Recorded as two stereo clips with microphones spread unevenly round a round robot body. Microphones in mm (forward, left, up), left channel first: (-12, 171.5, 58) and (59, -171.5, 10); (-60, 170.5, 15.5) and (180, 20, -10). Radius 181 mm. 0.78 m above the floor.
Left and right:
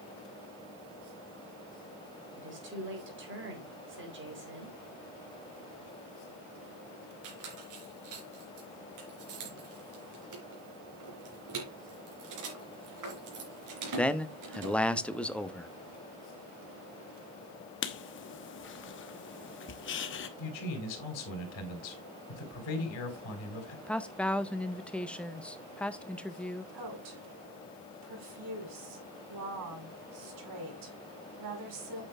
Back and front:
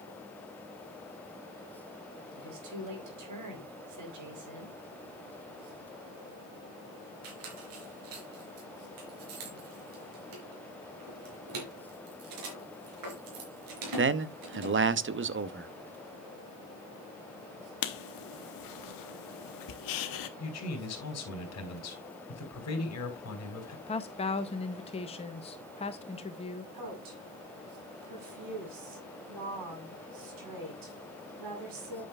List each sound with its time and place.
2.4 s a woman speaking: 25° right, 5 m
7.2 s a squeak: 40° right, 4 m
14.0 s a man speaking: 10° left, 0.9 m
17.8 s writing: 160° left, 1.0 m
20.4 s a man speaking: 115° left, 3.5 m
23.9 s a woman speaking: 155° right, 0.7 m
26.7 s a woman speaking: 45° right, 6 m